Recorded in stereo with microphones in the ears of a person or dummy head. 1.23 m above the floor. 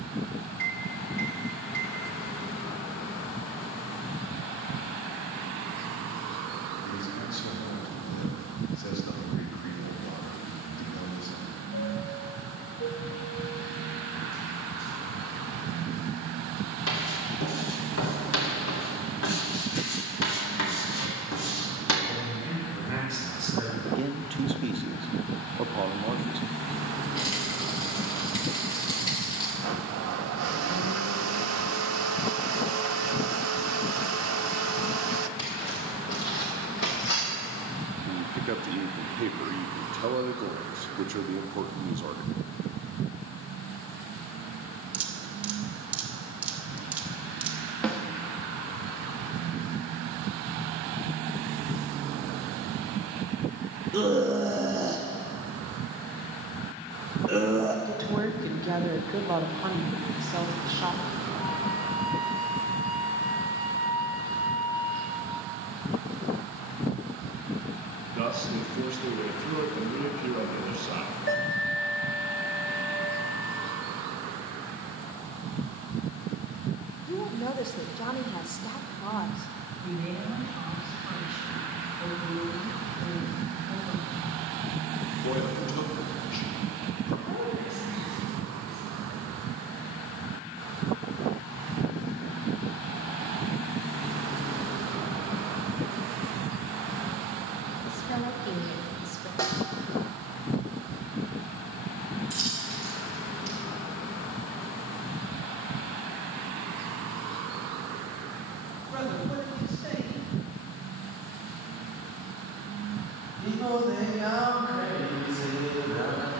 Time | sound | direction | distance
0.6 | a microwave | 10° left (ahead or behind) | 1.5 m
6.8 | a man speaking | 70° left (ahead or behind) | 2.5 m
11.7 | a chime | 50° left (ahead or behind) | 3.5 m
16.9 | writing | 80° left | 2 m
22.1 | a man speaking | 15° right (ahead or behind) | 5 m
23.8 | a man speaking | 35° right (ahead or behind) | 0.5 m
27.1 | a rattle | 20° left (ahead or behind) | 1.3 m
29.6 | a blender | 85° right | 0.5 m
35.4 | footsteps | 30° left (ahead or behind) | 3 m
38.1 | a man speaking | 40° right (ahead or behind) | 0.6 m
44.9 | dripping | 10° right (ahead or behind) | 0.8 m
47.8 | a snare drum | 5° left (ahead or behind) | 1.1 m
53.9 | a scream | 15° right (ahead or behind) | 0.7 m
57.9 | a woman speaking | 20° right (ahead or behind) | 1.0 m
61.4 | a flute | 55° left (ahead or behind) | 3 m
68.2 | a man speaking | 45° right (ahead or behind) | 1.3 m
71.3 | an alarm | 60° left (ahead or behind) | 1.4 m
77.1 | a woman speaking | 20° left (ahead or behind) | 0.6 m
79.8 | a woman speaking | 5° right (ahead or behind) | 3.5 m
85.2 | a man speaking | 70° left (ahead or behind) | 2.0 m
87.3 | a woman speaking | 80° left | 2.5 m
97.8 | a woman speaking | 50° left (ahead or behind) | 1.3 m
99.4 | a snare drum | 15° left (ahead or behind) | 0.8 m
102.3 | a dropped coin | 45° left (ahead or behind) | 1.4 m
108.9 | a man speaking | centre (ahead or behind) | 3 m
113.4 | singing | 5° right (ahead or behind) | 4.5 m